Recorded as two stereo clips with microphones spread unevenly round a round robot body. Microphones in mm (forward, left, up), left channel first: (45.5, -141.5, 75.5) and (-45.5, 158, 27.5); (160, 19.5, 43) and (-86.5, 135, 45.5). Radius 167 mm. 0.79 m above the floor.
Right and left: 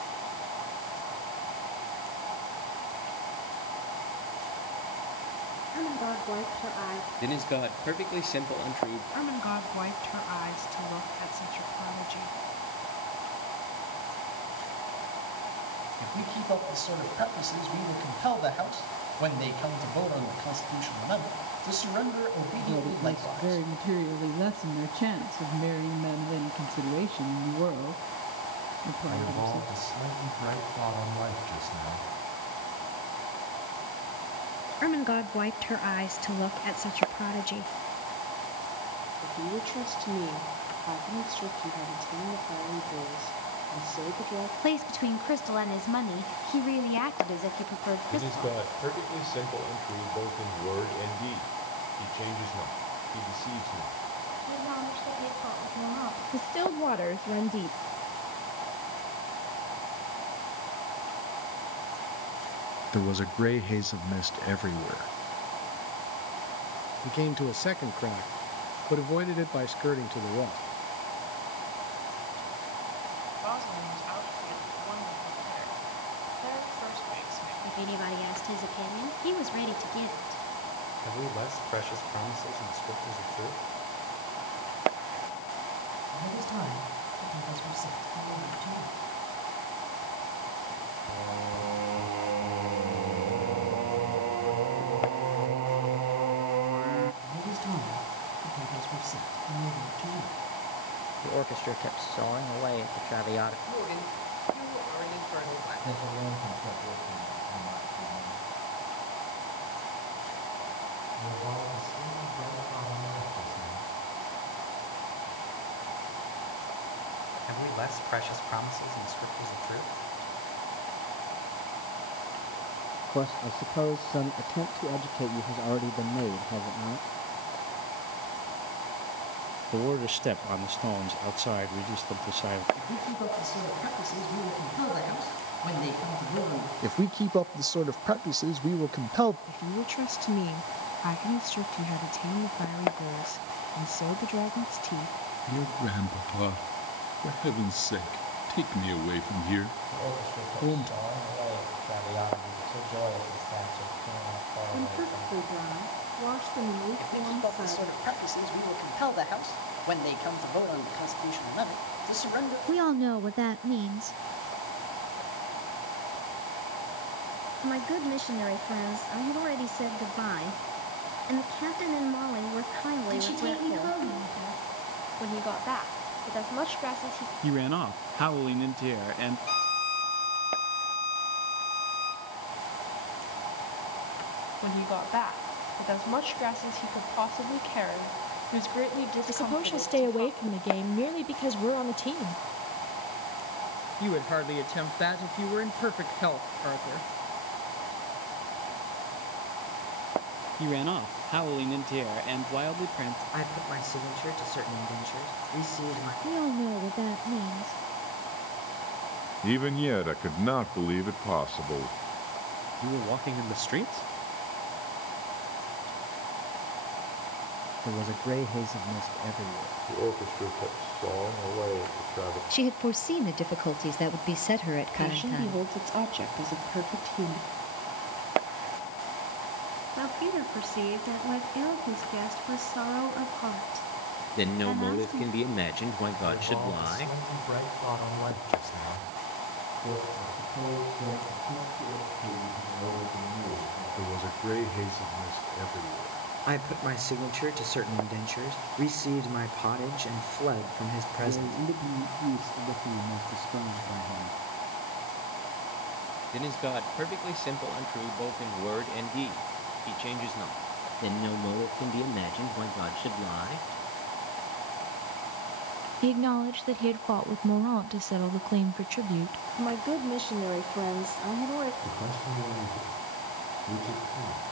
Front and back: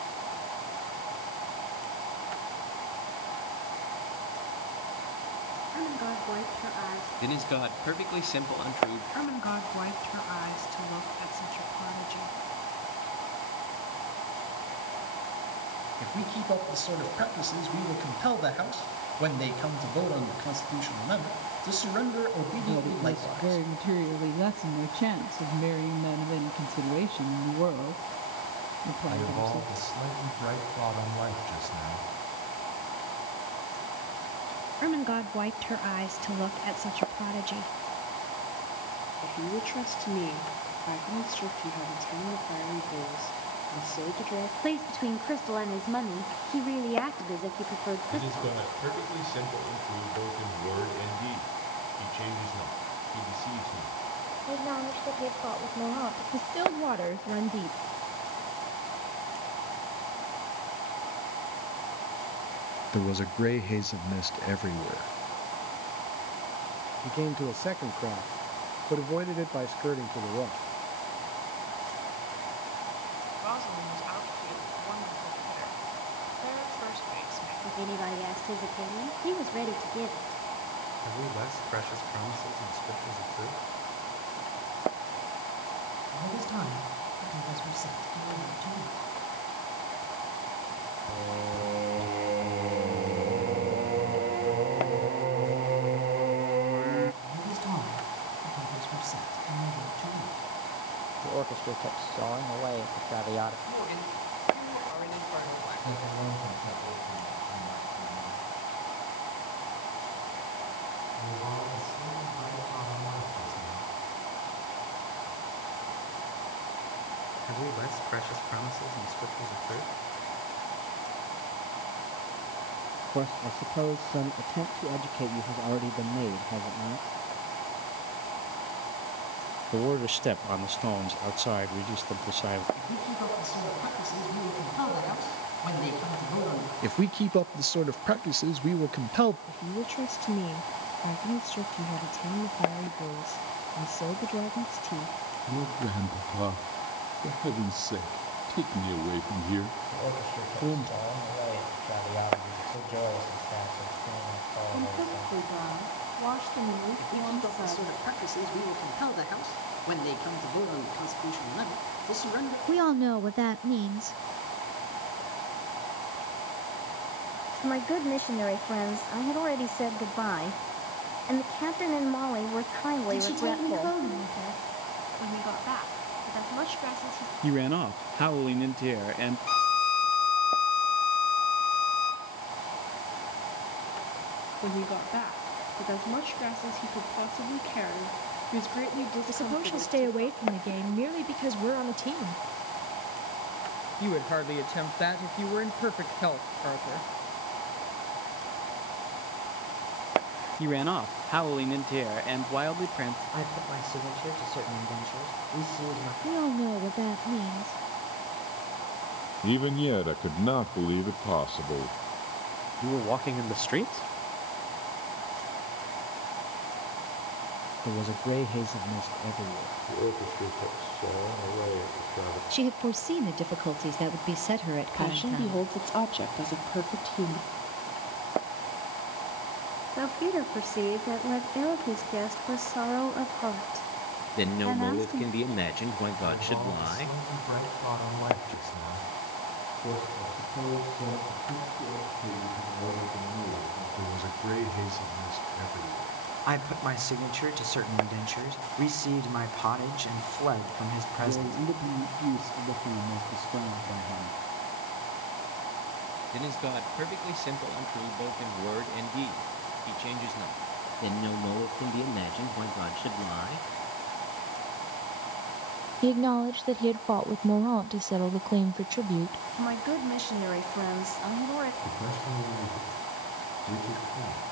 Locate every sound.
5.7 s a woman speaking: 140° right, 2.5 m; by 7.1 s 160° right, 2.5 m
7.2 s a man speaking: 10° right, 1.4 m
9.1 s a woman speaking: 45° right, 1.8 m
16.0 s a man speaking: 105° left, 4.5 m
22.6 s a woman speaking: 145° left, 1.2 m
29.1 s a man speaking: 140° left, 4 m
34.8 s a woman speaking: 140° right, 0.9 m
39.2 s a woman speaking: 35° left, 2.5 m
44.6 s a woman speaking: 115° right, 1.4 m
48.1 s a man speaking: 150° right, 3 m
54.5 s a woman speaking: 70° left, 5 m
56.3 s a woman speaking: 140° right, 0.7 m
62.9 s a man speaking: 40° right, 0.7 m
67.0 s a man speaking: 125° right, 0.6 m
73.4 s a woman speaking: 135° left, 3 m
77.6 s a woman speaking: 120° right, 1.8 m
81.0 s a man speaking: 145° right, 3 m
86.1 s a man speaking: 125° left, 4 m
91.1 s singing: 105° left, 0.8 m
97.2 s a man speaking: 175° left, 5 m
101.2 s a man speaking: 135° right, 0.7 m
103.7 s a man speaking: 25° right, 3 m
105.8 s a man speaking: 170° left, 6 m
111.2 s a man speaking: 175° right, 8 m
117.5 s a man speaking: 80° right, 2.5 m
123.1 s a man speaking: 150° right, 0.5 m
129.7 s a man speaking: 115° left, 0.7 m
132.8 s a man speaking: 15° right, 9.5 m
136.8 s a man speaking: 160° left, 0.5 m
139.5 s a woman speaking: 80° right, 0.7 m
145.5 s a man speaking: 130° right, 1.2 m
149.9 s a man speaking: 35° left, 4.5 m
154.7 s a woman speaking: 160° left, 1.9 m
157.0 s a man speaking: 70° right, 2.5 m
162.7 s a woman speaking: 135° left, 0.7 m
167.6 s a woman speaking: 60° left, 1.4 m
173.1 s a woman speaking: 55° left, 6 m
175.2 s a woman speaking: 165° right, 1.6 m
177.4 s a man speaking: 100° left, 0.6 m
179.5 s a violin: 15° right, 2 m
184.6 s a woman speaking: 85° right, 2.5 m
189.3 s a woman speaking: 150° right, 1.1 m
194.0 s a woman speaking: 30° right, 1.1 m
200.6 s a man speaking: 75° left, 0.5 m
203.3 s a man speaking: 130° right, 3 m
206.2 s a woman speaking: 110° left, 0.7 m
209.4 s a man speaking: 25° left, 0.7 m
212.8 s a man speaking: 60° left, 1.0 m
217.8 s a man speaking: 35° left, 0.8 m
219.9 s a man speaking: 15° left, 2.5 m
222.5 s a woman speaking: 140° right, 1.1 m
224.9 s a woman speaking: 45° left, 2 m
230.0 s a woman speaking: 75° left, 2.5 m
234.4 s a man speaking: 25° right, 1.1 m
236.2 s a man speaking: 45° right, 3 m
239.8 s a man speaking: 40° left, 10 m
243.9 s a man speaking: 160° right, 3 m
246.5 s a man speaking: 165° left, 2 m
251.2 s a man speaking: 140° left, 1.8 m
256.3 s a man speaking: 165° right, 0.9 m
261.0 s a man speaking: 25° right, 1.2 m
266.0 s a woman speaking: 80° left, 0.7 m
269.6 s a woman speaking: straight behind, 1.5 m
271.8 s a man speaking: 30° left, 9.5 m